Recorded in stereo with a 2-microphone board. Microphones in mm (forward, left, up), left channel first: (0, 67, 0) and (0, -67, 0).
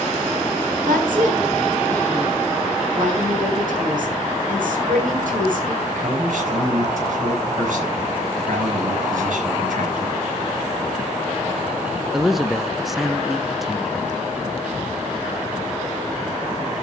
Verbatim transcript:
That's it, he yelled, biting away the toast and springing to his feet. Powder strong enough to kill a person. The frown-like position contracted. Elizabeth silently attended him.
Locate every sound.
0.8 s a woman speaking: 85° right, 6.5 m
5.8 s a man speaking: 75° right (ahead or behind), 5.5 m
12.1 s a man speaking: centre (ahead or behind), 0.7 m